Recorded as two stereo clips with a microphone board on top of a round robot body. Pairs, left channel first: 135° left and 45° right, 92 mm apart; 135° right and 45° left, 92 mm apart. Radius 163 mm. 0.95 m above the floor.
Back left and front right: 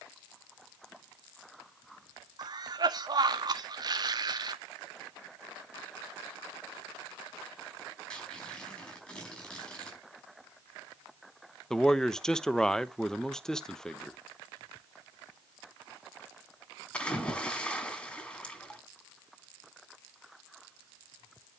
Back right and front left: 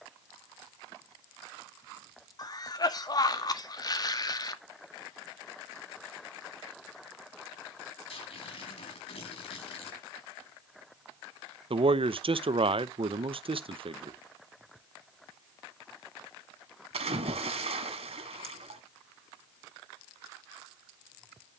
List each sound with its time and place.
2.4 s a cough: 90° right, 2 m
8.1 s tearing paper: 145° right, 5.5 m
11.7 s a man speaking: 50° left, 1.0 m
16.9 s a splash: 55° left, 1.9 m